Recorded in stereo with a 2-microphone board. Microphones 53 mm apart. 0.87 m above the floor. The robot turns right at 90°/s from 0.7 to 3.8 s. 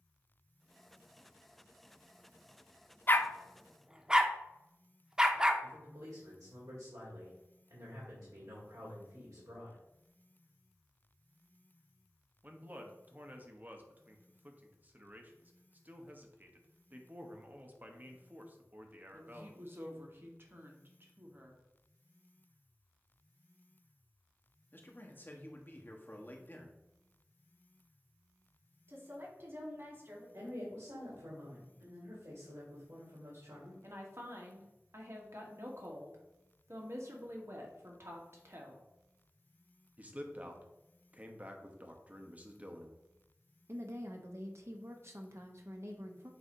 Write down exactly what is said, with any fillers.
The policeman slumbered slyly, and there happened to be no prowling thieves abroad. When Blood, torn as he was between conflicting considerations, still hesitated, they bore him almost by main force aboard the Arabella. When the heat was over, he turned to her. Mister Brand said he would be here for a late dinner. To select his own master. Henriette was silent for a moment, and then her face lit with one of her most charming. And I find I have got no cold, though miserably wet from top to toe. He slipped out, came back with Doctor and Missus Dillon. In the day, I believed he worked sometimes for a neighboring football.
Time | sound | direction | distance
3.1 | a dog barking | 40° left (ahead or behind) | 0.5 m
5.6 | a man speaking | 85° right | 2.5 m
12.4 | a man speaking | 30° right (ahead or behind) | 1.0 m
19.1 | a woman speaking | 40° right (ahead or behind) | 1.2 m
24.7 | a man speaking | 35° left (ahead or behind) | 1.2 m
28.9 | a woman speaking | 45° right (ahead or behind) | 2.5 m
30.3 | a woman speaking | 60° right (ahead or behind) | 2.5 m
33.8 | a woman speaking | 55° right (ahead or behind) | 1.4 m
40.0 | a man speaking | 25° right (ahead or behind) | 0.9 m
43.7 | a woman speaking | 50° right (ahead or behind) | 0.8 m